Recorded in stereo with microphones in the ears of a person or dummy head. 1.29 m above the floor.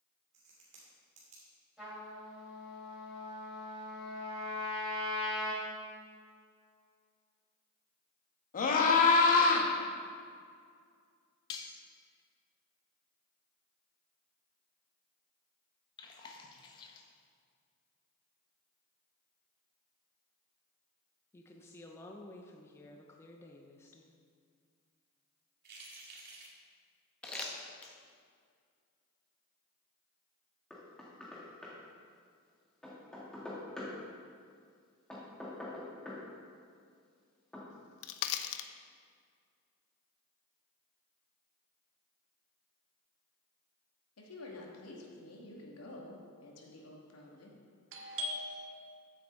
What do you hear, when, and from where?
0.3 s a crack: 40° right (ahead or behind), 2.5 m
1.8 s a trumpet: centre (ahead or behind), 5 m
8.5 s a scream: 40° left (ahead or behind), 1.6 m
11.5 s cutlery clinking: 30° left (ahead or behind), 0.7 m
16.0 s chewing: 30° left (ahead or behind), 1.5 m
21.3 s a woman speaking: 15° left (ahead or behind), 0.9 m
25.6 s keys jangling: 55° right (ahead or behind), 2 m
27.2 s crumpling: 10° left (ahead or behind), 1.4 m
30.7 s knocking: centre (ahead or behind), 2 m
37.7 s a crack: 65° left (ahead or behind), 0.7 m
44.2 s a woman speaking: 85° left, 2.5 m
47.9 s a doorbell: 65° right (ahead or behind), 1.4 m